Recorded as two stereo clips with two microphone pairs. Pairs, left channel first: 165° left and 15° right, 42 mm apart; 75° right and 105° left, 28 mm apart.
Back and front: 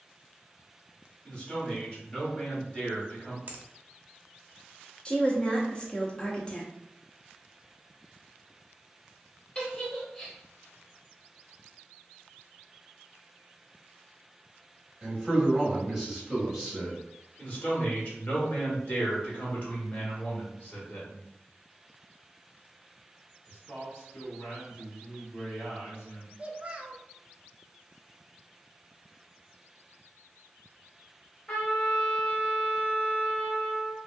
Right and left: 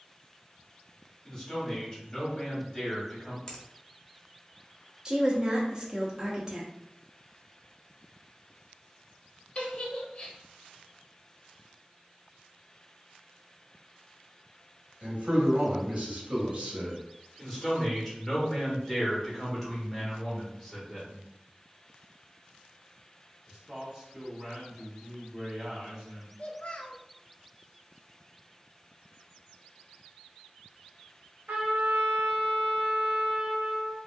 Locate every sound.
1.2 s a man speaking: 145° right, 1.4 m
3.5 s a finger snap: 10° right, 0.8 m
5.0 s a woman speaking: 130° left, 0.6 m
9.6 s a giggle: 130° right, 0.8 m
15.0 s a man speaking: 85° left, 1.1 m
17.4 s a man speaking: 160° right, 1.3 m
23.5 s a man speaking: 170° left, 1.3 m
26.4 s a child speaking: 65° right, 0.5 m
31.5 s a trumpet: 110° left, 1.0 m